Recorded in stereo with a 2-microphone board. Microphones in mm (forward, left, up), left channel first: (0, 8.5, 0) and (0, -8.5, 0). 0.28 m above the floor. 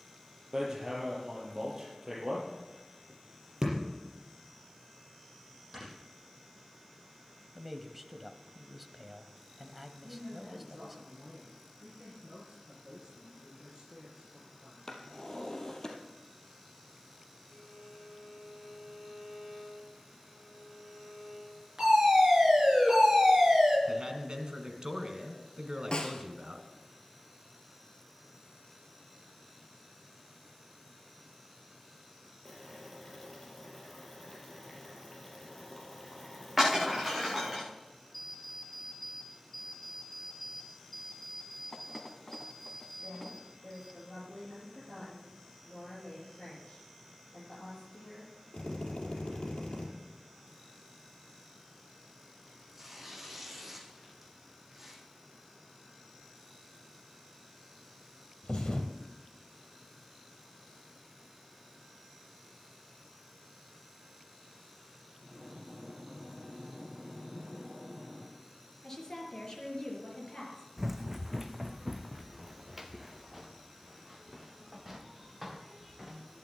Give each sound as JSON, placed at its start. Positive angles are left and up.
{"t": 0.5, "sound": "hammering", "side_deg": -30, "distance_m": 5.0}
{"t": 5.7, "sound": "snoring", "side_deg": -15, "distance_m": 7.0}
{"t": 7.5, "sound": "a man speaking", "side_deg": -10, "distance_m": 1.2}
{"t": 10.0, "sound": "a woman speaking", "side_deg": -45, "distance_m": 4.5}
{"t": 14.9, "sound": "a drawer", "side_deg": 35, "distance_m": 2.5}
{"t": 17.5, "sound": "a violin", "side_deg": 5, "distance_m": 8.5}
{"t": 21.8, "sound": "a fire alarm", "side_deg": -30, "distance_m": 6.5}
{"t": 23.9, "sound": "a man speaking", "side_deg": -50, "distance_m": 2.0}
{"t": 25.9, "sound": "a snare drum", "side_deg": 70, "distance_m": 1.7}
{"t": 32.5, "sound": "boiling", "side_deg": 10, "distance_m": 4.5}
{"t": 36.6, "sound": "breaking glass", "side_deg": -10, "distance_m": 9.0}
{"t": 38.1, "sound": "an alarm clock", "side_deg": 20, "distance_m": 1.5}
{"t": 43.0, "sound": "a woman speaking", "side_deg": 50, "distance_m": 7.0}
{"t": 48.5, "sound": "a drill", "side_deg": 75, "distance_m": 4.0}
{"t": 52.5, "sound": "tearing paper", "side_deg": -15, "distance_m": 3.0}
{"t": 58.4, "sound": "a thud", "side_deg": 65, "distance_m": 3.0}
{"t": 65.2, "sound": "breathing", "side_deg": -40, "distance_m": 7.0}
{"t": 68.8, "sound": "a woman speaking", "side_deg": 35, "distance_m": 5.0}
{"t": 70.8, "sound": "running footsteps", "side_deg": -20, "distance_m": 0.7}